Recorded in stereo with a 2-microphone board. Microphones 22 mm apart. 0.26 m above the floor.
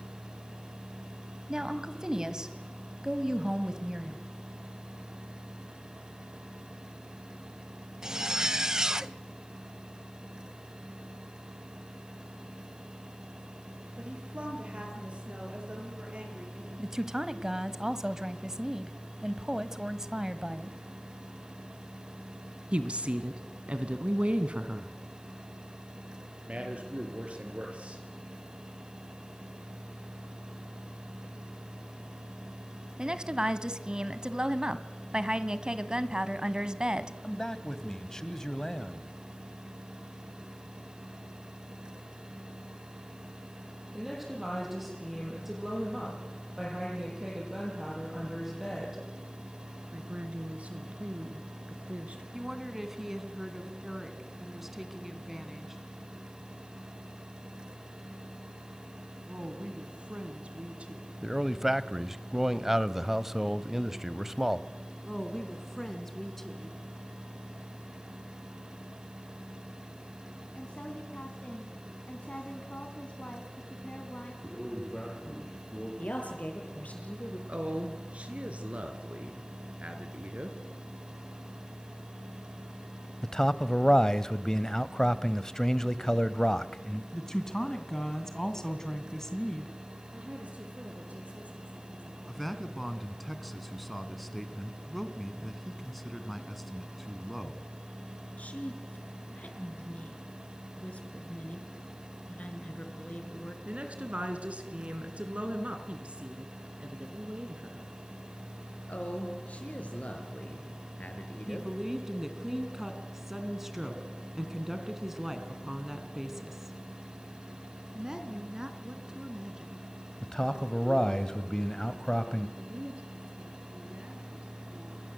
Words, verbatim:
Now, Uncle Phineas, go you home with Miriam. But he flung the hat in the snow as though he were angry. The Teutonic gods also drank this mead, and poets were inspired by it. He was seated, evidently waiting for her. Matters grew worse and worse. They next devised a scheme to blow him up by hiding a keg of gunpowder under his bed. Come back with me and choose your land. They next devised a scheme to blow him up by hiding a keg of gunpowder under his bed. He wondered if he had heard of Eric and was taking advantage. Oh, we were friends, we two. The early factories growing out of the household industry were small. Oh, we were friends, we two. And so he passed in and sat and called his wife to prepare wine. He also gave a portion to the week. Oh, she is lovely, added Edith. The top of a rise would be an outcropping of strangely colored rock. And the Teutonic gods also drank this mead. A vagabond in Texas who saw this statement wrote me that he considered my estimate too low. She threatened me, whispered Minnie, and I never believed a word. They next devised a scheme to blow him up. He was seated, evidently waiting for her. Oh, she is lovely, added Edith. He believed in the clean-cut, sudden stroke and conducted his life upon that basis. Men knew not what to imagine. The top of a rise would be an outcropping.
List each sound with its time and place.
1.5 s a woman speaking: 30° right (ahead or behind), 1.7 m
8.0 s a zipper: 30° right (ahead or behind), 0.6 m
14.0 s a woman speaking: 55° right (ahead or behind), 7.5 m
16.8 s a woman speaking: 25° right (ahead or behind), 1.6 m
22.7 s a woman speaking: 55° right (ahead or behind), 2 m
26.5 s a man speaking: 60° right (ahead or behind), 5.5 m
33.0 s a woman speaking: 35° right (ahead or behind), 1.5 m
37.2 s a man speaking: 20° left (ahead or behind), 1.7 m
43.9 s a woman speaking: 10° right (ahead or behind), 8 m
49.9 s a woman speaking: 65° right (ahead or behind), 4 m
52.3 s a woman speaking: 15° right (ahead or behind), 2.5 m
59.3 s a woman speaking: 60° right (ahead or behind), 3 m
61.2 s a man speaking: 15° right (ahead or behind), 1.0 m
65.0 s a woman speaking: 10° left (ahead or behind), 3.5 m
70.5 s a woman speaking: 55° left (ahead or behind), 3 m
74.4 s a man speaking: 10° left (ahead or behind), 7.5 m
76.0 s a woman speaking: 80° left, 6.5 m
77.5 s a woman speaking: 65° right (ahead or behind), 4 m
83.2 s a man speaking: 20° left (ahead or behind), 1.0 m
87.1 s a woman speaking: 20° left (ahead or behind), 2.5 m
90.1 s a woman speaking: 80° right, 6.5 m
92.3 s a man speaking: centre (ahead or behind), 2.5 m
98.4 s a woman speaking: 70° left (ahead or behind), 4 m
103.7 s a woman speaking: 65° right (ahead or behind), 3.5 m
105.9 s a woman speaking: 55° right (ahead or behind), 3.5 m
108.9 s a woman speaking: 70° left (ahead or behind), 5.5 m
111.5 s a woman speaking: 15° right (ahead or behind), 3 m
117.9 s a woman speaking: 30° right (ahead or behind), 2.5 m
120.2 s a man speaking: 25° left (ahead or behind), 1.4 m
122.6 s a woman speaking: 65° right (ahead or behind), 5.5 m